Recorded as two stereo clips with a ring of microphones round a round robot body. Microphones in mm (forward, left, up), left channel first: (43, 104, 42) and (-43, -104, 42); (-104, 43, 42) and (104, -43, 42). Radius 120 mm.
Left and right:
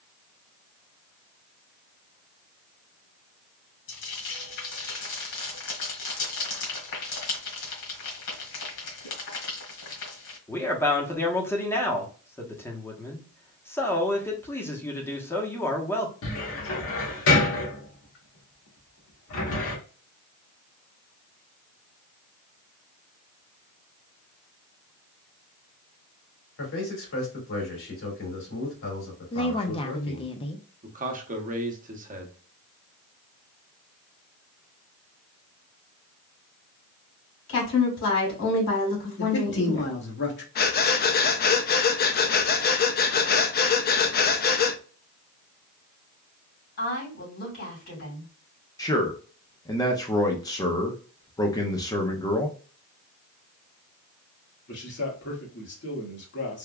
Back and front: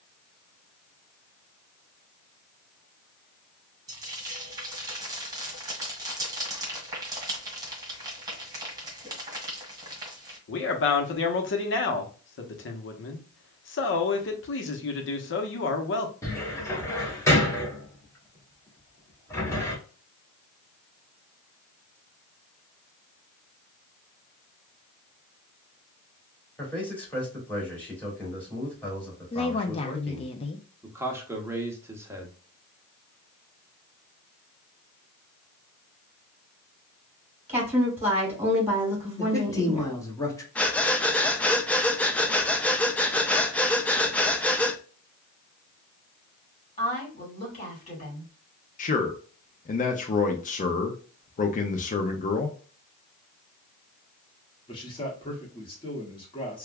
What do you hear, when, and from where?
3.9 s frying: 50° left, 1.5 m
10.5 s a man speaking: 145° left, 0.9 m
16.2 s a cupboard door: 80° left, 1.3 m
26.6 s a man speaking: 75° left, 2 m
29.3 s a woman speaking: 115° left, 0.5 m
30.8 s a man speaking: 95° right, 1.0 m
37.5 s a woman speaking: 55° left, 2.0 m
39.2 s a man speaking: 85° left, 1.2 m
40.5 s breathing: 75° left, 0.5 m
46.8 s a woman speaking: 100° left, 2.5 m
48.8 s a man speaking: 130° left, 0.7 m
54.7 s a man speaking: 95° left, 1.6 m